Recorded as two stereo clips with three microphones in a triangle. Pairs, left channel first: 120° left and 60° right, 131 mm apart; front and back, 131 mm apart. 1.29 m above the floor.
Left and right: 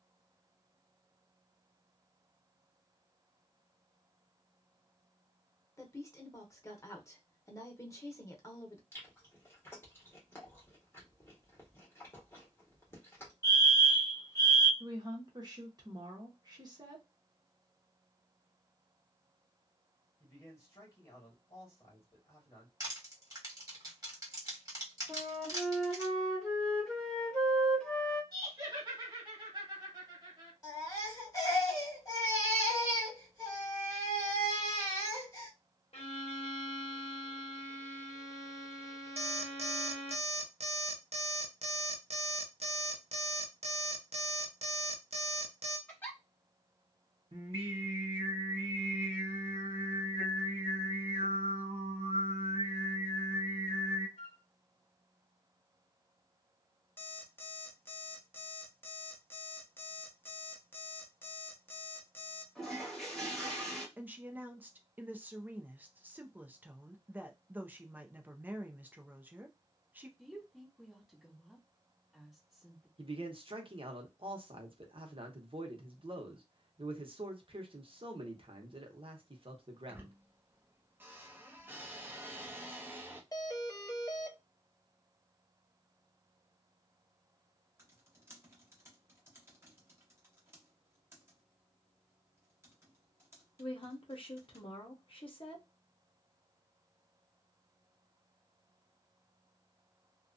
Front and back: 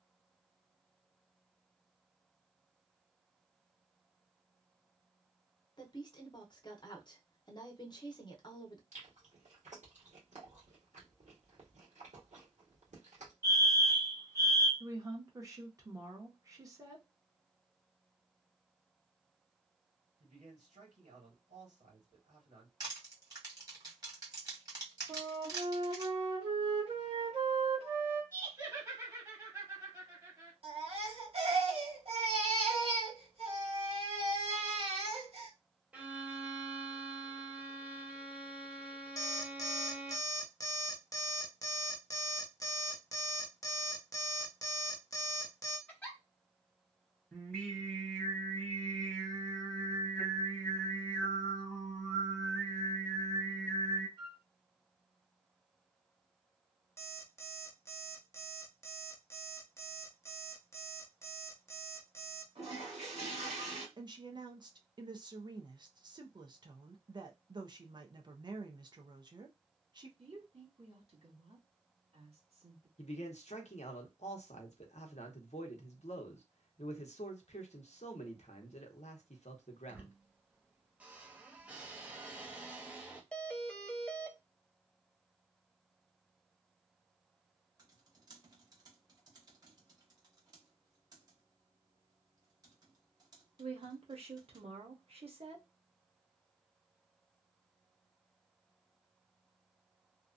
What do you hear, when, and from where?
5.8 s a woman speaking: 55° left, 0.8 m
8.9 s chewing: 170° right, 1.3 m
13.4 s a fire alarm: 145° left, 0.9 m
14.8 s a woman speaking: 120° right, 1.1 m
20.2 s a man speaking: straight behind, 1.5 m
22.8 s crushing: 120° right, 1.7 m
25.1 s a flute: 160° right, 1.4 m
28.3 s laughter: 120° right, 1.6 m
30.6 s a baby crying: 175° left, 1.5 m
35.9 s a violin: 100° left, 0.7 m
39.2 s an alarm clock: 55° right, 0.6 m
45.9 s a giggle: 65° left, 1.0 m
47.3 s singing: 80° right, 1.3 m
54.2 s a flute: 135° left, 1.0 m
57.0 s an alarm clock: 55° left, 0.7 m
62.5 s a toilet flushing: 155° right, 1.4 m
64.0 s a woman speaking: 135° right, 0.6 m
70.2 s a woman speaking: 150° right, 1.5 m
73.0 s a man speaking: 20° right, 0.8 m
79.9 s a squeak: 115° right, 0.7 m
83.3 s a doorbell: 80° left, 0.5 m
87.8 s typing on a keyboard: 125° right, 1.1 m
93.6 s a woman speaking: 155° left, 0.9 m